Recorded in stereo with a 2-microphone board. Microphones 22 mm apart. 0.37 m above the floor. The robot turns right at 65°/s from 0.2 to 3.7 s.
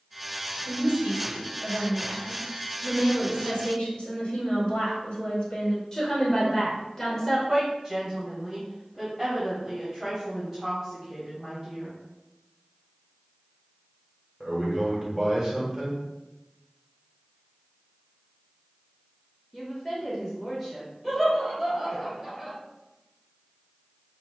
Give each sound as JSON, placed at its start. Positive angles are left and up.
{"t": 0.7, "sound": "a woman speaking", "azimuth_deg": -115, "distance_m": 1.7}
{"t": 5.9, "sound": "a woman speaking", "side_deg": 20, "distance_m": 0.9}
{"t": 7.5, "sound": "a woman speaking", "side_deg": 15, "distance_m": 1.7}
{"t": 14.4, "sound": "a man speaking", "side_deg": -5, "distance_m": 1.5}
{"t": 19.5, "sound": "a woman speaking", "side_deg": 5, "distance_m": 1.1}
{"t": 21.0, "sound": "laughter", "side_deg": 5, "distance_m": 2.0}